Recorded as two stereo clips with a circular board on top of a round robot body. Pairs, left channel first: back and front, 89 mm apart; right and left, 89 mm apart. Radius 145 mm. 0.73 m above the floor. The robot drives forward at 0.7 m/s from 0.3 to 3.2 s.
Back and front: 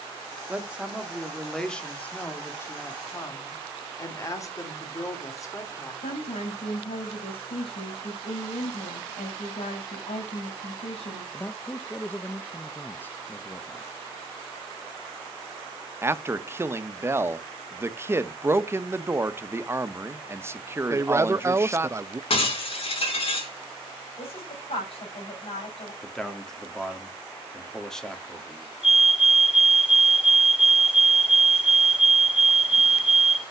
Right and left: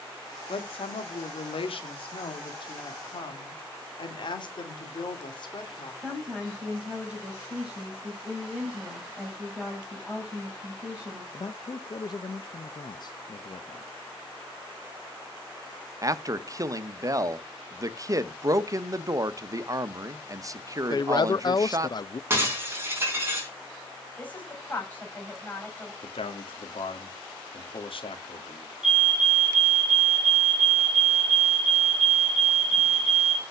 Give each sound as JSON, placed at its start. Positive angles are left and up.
{"t": 0.5, "sound": "a woman speaking", "azimuth_deg": -75, "distance_m": 2.0}
{"t": 6.0, "sound": "a woman speaking", "azimuth_deg": 175, "distance_m": 5.0}
{"t": 11.3, "sound": "a man speaking", "azimuth_deg": -115, "distance_m": 0.8}
{"t": 16.0, "sound": "a man speaking", "azimuth_deg": 55, "distance_m": 1.0}
{"t": 20.9, "sound": "a man speaking", "azimuth_deg": -55, "distance_m": 0.6}
{"t": 22.3, "sound": "breaking glass", "azimuth_deg": 155, "distance_m": 5.0}
{"t": 24.2, "sound": "a woman speaking", "azimuth_deg": -165, "distance_m": 6.0}
{"t": 26.0, "sound": "a man speaking", "azimuth_deg": -95, "distance_m": 2.0}
{"t": 28.8, "sound": "a fire alarm", "azimuth_deg": 175, "distance_m": 4.0}